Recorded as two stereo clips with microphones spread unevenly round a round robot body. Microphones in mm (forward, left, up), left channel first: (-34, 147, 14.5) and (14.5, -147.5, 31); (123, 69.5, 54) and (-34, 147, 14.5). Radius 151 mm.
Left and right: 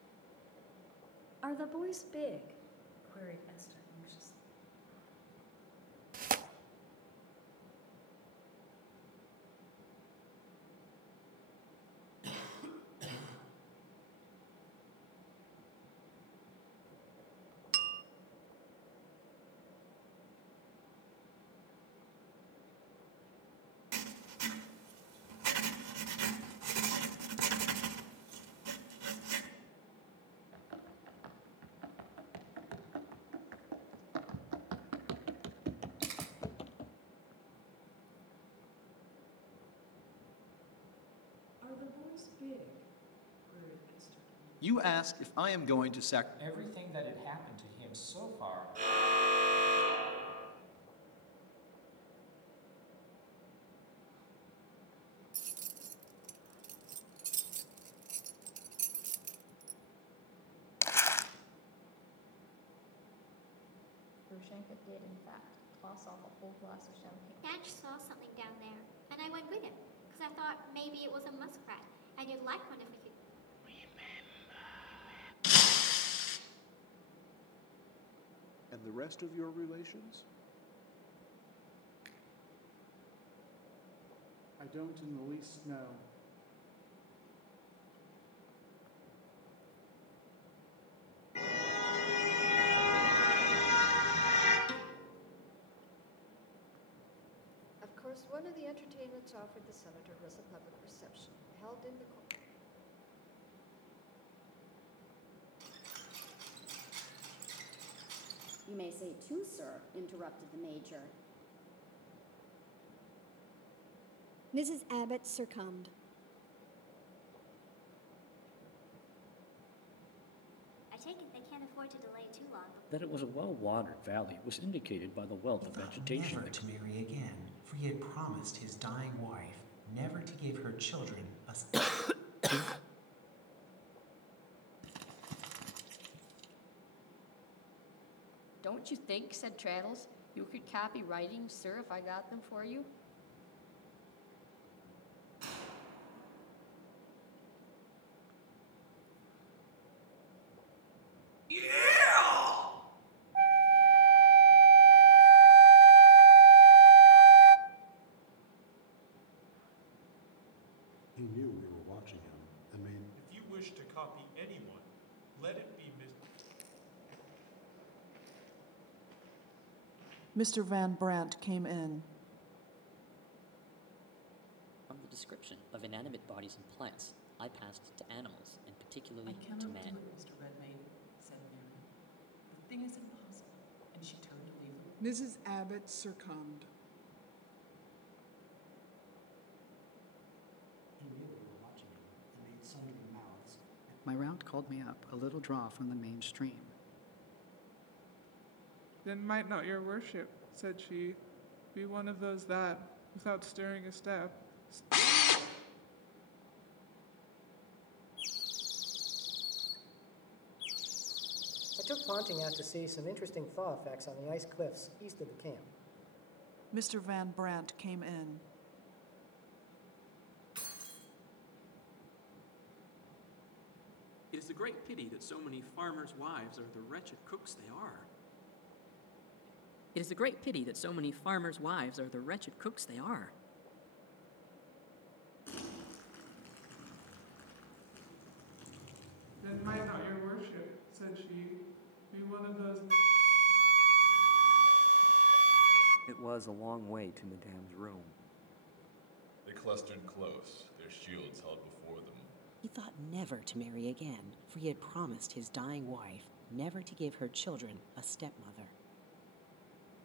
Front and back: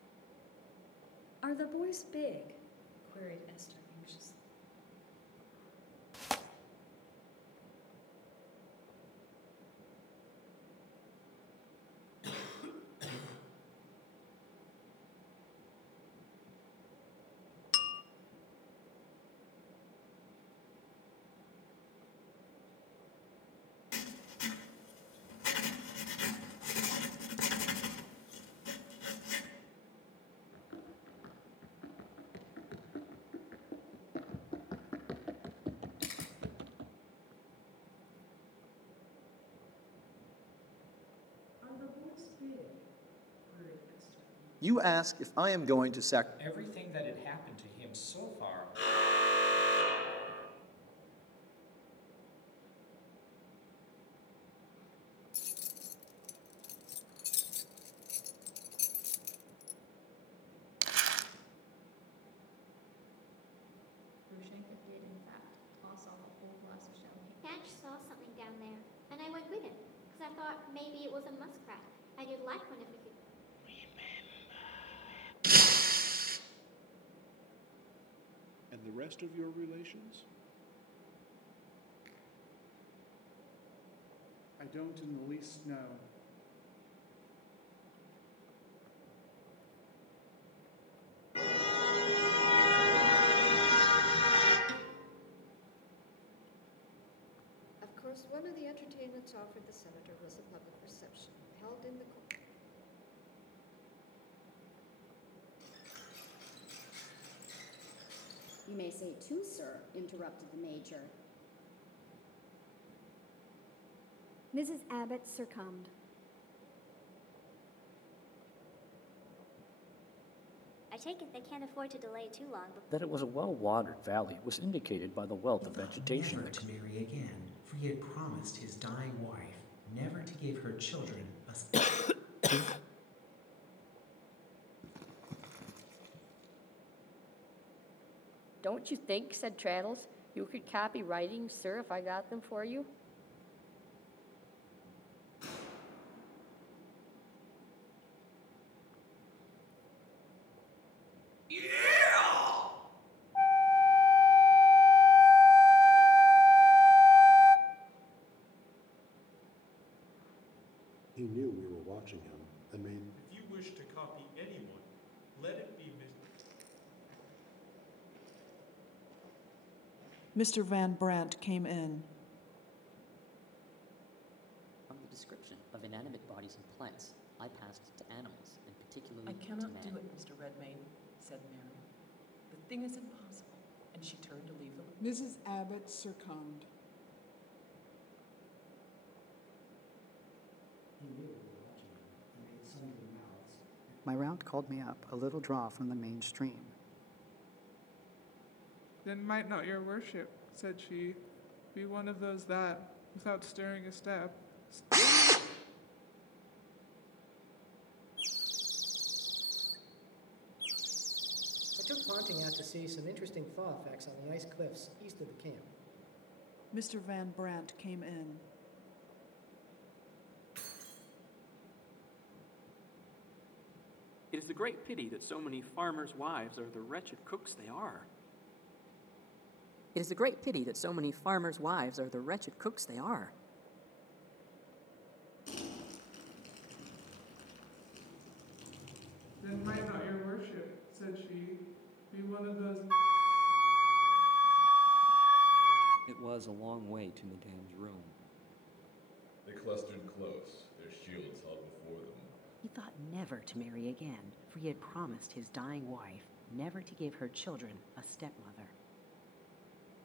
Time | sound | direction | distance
1.4 | a woman speaking | 5° left | 1.4 m
6.1 | tearing paper | 130° right | 0.8 m
12.2 | a cough | 15° right | 5.5 m
17.7 | a bell | 20° right | 0.6 m
23.9 | writing | 40° right | 2.0 m
30.5 | running footsteps | 75° right | 5 m
36.0 | a camera shutter | 45° right | 3 m
41.6 | a woman speaking | 150° right | 8.5 m
44.6 | a man speaking | 90° left | 1.2 m
46.4 | a man speaking | 5° right | 5.5 m
48.8 | a car horn | 15° right | 5.5 m
55.3 | keys jangling | 20° right | 0.6 m
60.8 | crumpling | straight behind | 0.9 m
64.3 | a woman speaking | straight behind | 3 m
67.4 | a woman speaking | 120° right | 3 m
73.2 | whispering | 10° left | 0.6 m
75.4 | breaking glass | 120° left | 3 m
78.7 | a man speaking | 175° left | 1.0 m
82.0 | a finger snap | 130° right | 3.5 m
84.6 | a man speaking | 5° right | 2 m
91.3 | a car horn | 30° left | 6 m
94.7 | a piano | 175° left | 3.5 m
97.8 | a woman speaking | 10° left | 2 m
102.3 | a finger snap | 170° left | 1.0 m
105.6 | a squeak | 85° right | 5 m
108.7 | a woman speaking | 5° left | 1.7 m
114.5 | a woman speaking | 145° right | 0.7 m
120.9 | a woman speaking | 65° left | 2 m
122.9 | a man speaking | 50° left | 1.1 m
125.6 | a woman speaking | 45° right | 3.5 m
131.7 | a cough | 15° left | 0.8 m
134.8 | crumpling | 120° right | 1.5 m
138.6 | a woman speaking | 85° left | 1.3 m
145.4 | a gunshot | 65° right | 5.5 m
151.5 | a shout | 160° right | 8 m
153.3 | a flute | 105° right | 0.9 m
161.2 | a man speaking | 95° left | 2.5 m
163.2 | a woman speaking | 50° right | 4 m
166.2 | footsteps | 155° right | 4 m
170.3 | a woman speaking | 20° right | 0.7 m
174.9 | a man speaking | 150° right | 1.2 m
179.3 | a woman speaking | 70° left | 5 m
185.0 | a woman speaking | 80° right | 1.2 m
191.0 | a man speaking | 80° right | 5.5 m
194.1 | a man speaking | 100° left | 0.7 m
199.1 | a woman speaking | 35° right | 0.9 m
204.9 | a drill | 85° left | 2.5 m
208.2 | a bird | 85° left | 2 m
211.8 | a man speaking | straight behind | 2 m
216.7 | a woman speaking | 70° right | 0.6 m
220.6 | keys jangling | 155° right | 5.5 m
224.3 | a man speaking | 60° left | 1.7 m
229.9 | a man speaking | 105° left | 0.6 m
235.5 | crumpling | 15° left | 7.5 m
239.4 | a woman speaking | 50° right | 7.5 m
242.9 | a flute | 105° right | 0.5 m
246.1 | a man speaking | 175° left | 0.7 m
249.5 | a man speaking | 80° right | 3 m
252.6 | a woman speaking | 145° right | 0.6 m